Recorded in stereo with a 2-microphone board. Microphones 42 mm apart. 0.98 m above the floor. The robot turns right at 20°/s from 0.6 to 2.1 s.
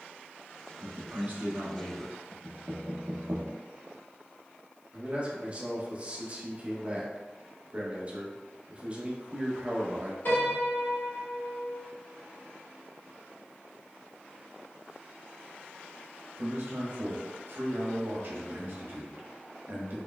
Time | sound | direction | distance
0.8 | a man speaking | 50° right (ahead or behind) | 1.7 m
2.4 | knocking | 50° right (ahead or behind) | 0.7 m
4.9 | a man speaking | 25° right (ahead or behind) | 0.8 m
10.2 | a piano | 50° left (ahead or behind) | 1.5 m
16.4 | a man speaking | 55° right (ahead or behind) | 1.0 m